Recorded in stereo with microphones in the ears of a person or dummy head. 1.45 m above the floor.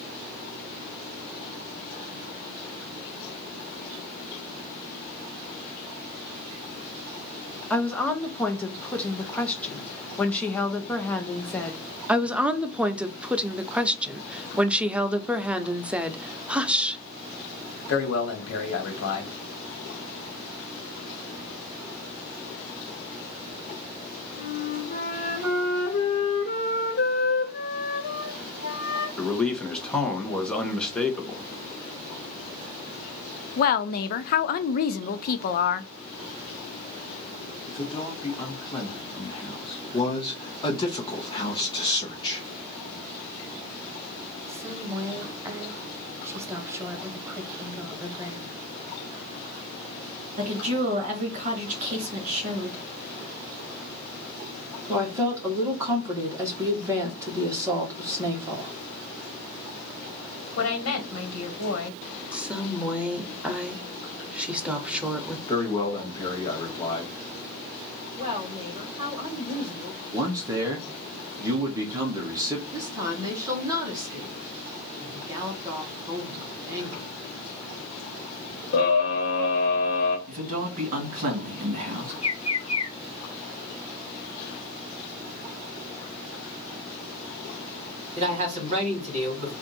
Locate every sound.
7.7 s a woman speaking: 10° left (ahead or behind), 0.9 m
12.1 s a woman speaking: 5° right (ahead or behind), 0.5 m
17.9 s a man speaking: 70° left (ahead or behind), 1.4 m
24.4 s a flute: 50° left (ahead or behind), 1.5 m
29.2 s a man speaking: 5° left (ahead or behind), 1.0 m
33.6 s a woman speaking: 55° left (ahead or behind), 0.5 m
37.7 s a man speaking: 30° left (ahead or behind), 1.7 m
39.9 s a man speaking: 30° left (ahead or behind), 0.9 m
44.5 s a woman speaking: 15° right (ahead or behind), 0.8 m
50.4 s a woman speaking: 40° right (ahead or behind), 2.5 m
54.9 s a woman speaking: 15° right (ahead or behind), 1.5 m
60.6 s a woman speaking: 80° left, 1.4 m
62.3 s a woman speaking: 5° right (ahead or behind), 0.6 m
65.5 s a man speaking: 25° left (ahead or behind), 1.8 m
68.1 s a woman speaking: 20° right (ahead or behind), 1.6 m
70.1 s a man speaking: 15° right (ahead or behind), 0.8 m
72.7 s a woman speaking: 15° right (ahead or behind), 1.1 m
78.7 s a scream: 60° left (ahead or behind), 1.3 m
80.3 s a man speaking: 40° right (ahead or behind), 1.8 m
82.2 s a bird: 30° left (ahead or behind), 0.7 m
88.2 s a man speaking: 35° right (ahead or behind), 2 m